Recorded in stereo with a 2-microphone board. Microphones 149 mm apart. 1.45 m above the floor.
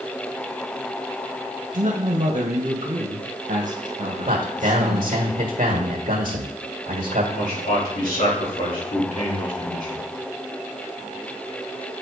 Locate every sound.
1.7 s a man speaking: 60° right (ahead or behind), 1.4 m
4.3 s a man speaking: 60° right (ahead or behind), 1.3 m
7.3 s a man speaking: 85° left, 3.5 m